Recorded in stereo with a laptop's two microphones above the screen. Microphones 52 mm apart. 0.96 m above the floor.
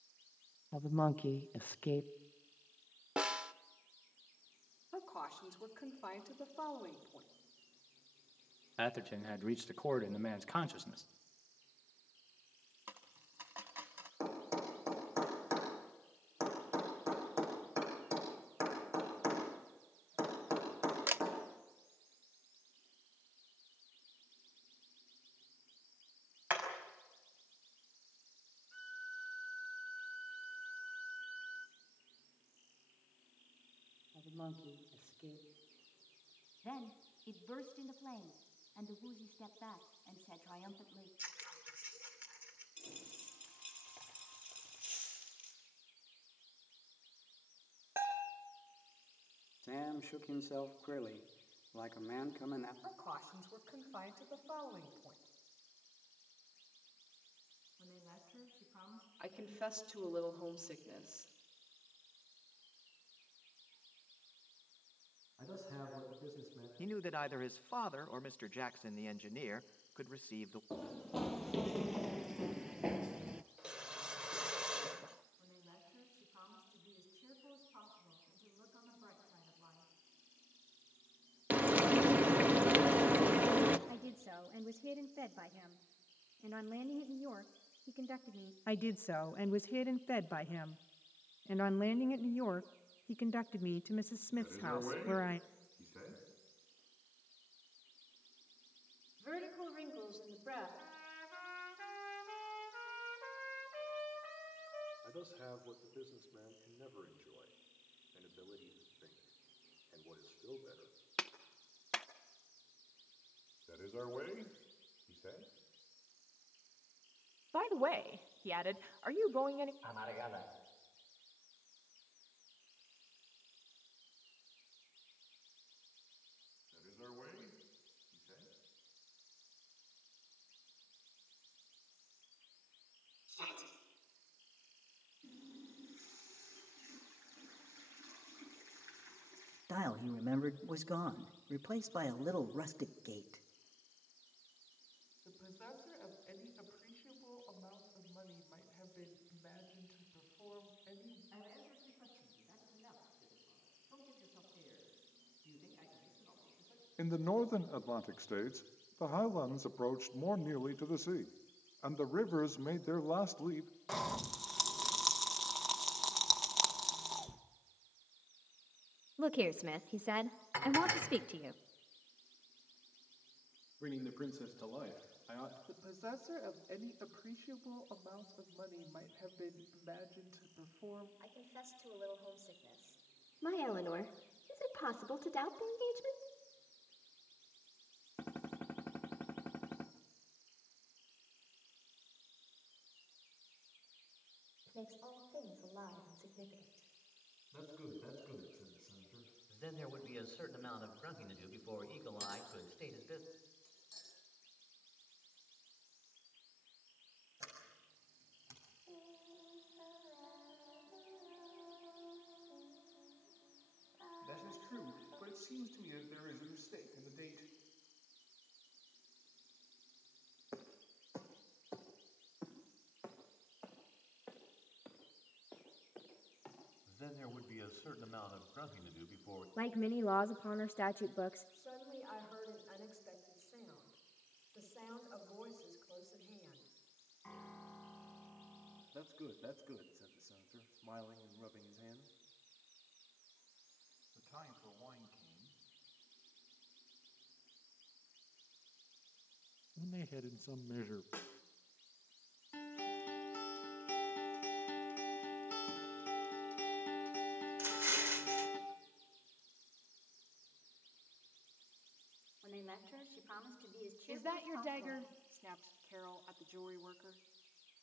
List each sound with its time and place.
0.7 s a woman speaking: 35° left (ahead or behind), 0.5 m
3.2 s a snare drum: 20° right (ahead or behind), 0.6 m
4.9 s a woman speaking: 10° left (ahead or behind), 2.5 m
8.8 s a man speaking: centre (ahead or behind), 1.0 m
12.9 s a dropped coin: 45° right (ahead or behind), 1.2 m
14.2 s a thud: 65° right (ahead or behind), 8 m
21.1 s a camera shutter: 45° right (ahead or behind), 0.5 m
26.5 s hammering: 35° right (ahead or behind), 5 m
28.7 s a violin: 10° left (ahead or behind), 0.6 m
34.1 s a woman speaking: 25° right (ahead or behind), 2 m
36.6 s a woman speaking: 25° left (ahead or behind), 1.8 m
41.2 s scissors: 35° right (ahead or behind), 2.5 m
42.8 s a dropped coin: 25° right (ahead or behind), 9 m
48.0 s a bell: 50° right (ahead or behind), 2.5 m
49.6 s a man speaking: 55° left (ahead or behind), 1.0 m
52.8 s a woman speaking: 60° right (ahead or behind), 4 m
57.8 s a woman speaking: 45° right (ahead or behind), 9.5 m
59.2 s a woman speaking: 20° right (ahead or behind), 1.9 m
65.4 s a man speaking: 85° right, 7.5 m
66.8 s a man speaking: 30° left (ahead or behind), 0.6 m
70.7 s running footsteps: 5° left (ahead or behind), 1.6 m; by 73.4 s 20° right (ahead or behind), 1.0 m
73.6 s a whoosh: 20° right (ahead or behind), 0.8 m
75.4 s a woman speaking: 75° right (ahead or behind), 9.5 m
81.5 s frying: 35° right (ahead or behind), 0.8 m
83.9 s a woman speaking: 65° right (ahead or behind), 1.3 m
88.7 s a woman speaking: 45° left (ahead or behind), 0.5 m
94.4 s a man speaking: 35° right (ahead or behind), 9 m
99.2 s a woman speaking: 20° right (ahead or behind), 2.5 m
100.8 s a trumpet: 25° right (ahead or behind), 3.5 m
105.0 s a man speaking: 30° right (ahead or behind), 2.5 m
111.2 s a clap: 15° left (ahead or behind), 0.7 m
113.7 s a man speaking: 5° left (ahead or behind), 2.5 m
117.5 s a woman speaking: 45° right (ahead or behind), 0.6 m
119.8 s a man speaking: 50° right (ahead or behind), 4.5 m
126.7 s a man speaking: 25° right (ahead or behind), 5.5 m
133.3 s a shout: 30° right (ahead or behind), 7 m
135.2 s a running tap: 65° right (ahead or behind), 9.5 m
139.7 s a man speaking: 70° right (ahead or behind), 1.1 m
145.2 s a woman speaking: 25° left (ahead or behind), 3 m
151.3 s a man speaking: 35° right (ahead or behind), 9.5 m
157.0 s a man speaking: 60° left (ahead or behind), 0.8 m
163.9 s a pop: centre (ahead or behind), 1.1 m
169.2 s a woman speaking: 30° right (ahead or behind), 0.9 m
170.5 s dishes clattering: 50° right (ahead or behind), 1.6 m
173.8 s a man speaking: centre (ahead or behind), 1.7 m
175.7 s a woman speaking: 75° right (ahead or behind), 1.7 m
181.2 s a woman speaking: 70° right (ahead or behind), 3 m
183.4 s a woman speaking: 50° left (ahead or behind), 1.1 m
188.2 s a gunshot: 40° left (ahead or behind), 0.8 m
194.7 s a woman speaking: 65° right (ahead or behind), 4.5 m
197.5 s a man speaking: 15° right (ahead or behind), 7 m
199.5 s a man speaking: 15° left (ahead or behind), 3.5 m
202.2 s tapping: centre (ahead or behind), 7.5 m
207.4 s a sliding door: 85° right, 7 m
208.9 s singing: 40° right (ahead or behind), 4.5 m
214.2 s a man speaking: 65° right (ahead or behind), 6 m
220.5 s footsteps: 65° right (ahead or behind), 2 m; by 226.6 s 5° left (ahead or behind), 6 m
226.9 s a man speaking: 45° left (ahead or behind), 1.6 m
229.6 s a woman speaking: 40° left (ahead or behind), 0.6 m
231.6 s a woman speaking: centre (ahead or behind), 3.5 m
237.2 s a piano: 15° left (ahead or behind), 4.5 m
238.9 s a man speaking: 55° right (ahead or behind), 1.7 m
244.2 s a man speaking: 60° right (ahead or behind), 6 m
249.8 s a man speaking: 45° left (ahead or behind), 0.6 m
251.1 s a snare drum: 40° left (ahead or behind), 1.1 m
252.5 s a guitar: 35° left (ahead or behind), 2 m
257.6 s an explosion: 50° right (ahead or behind), 1.6 m
262.4 s a woman speaking: 40° right (ahead or behind), 3.5 m
264.1 s a woman speaking: 45° right (ahead or behind), 1.4 m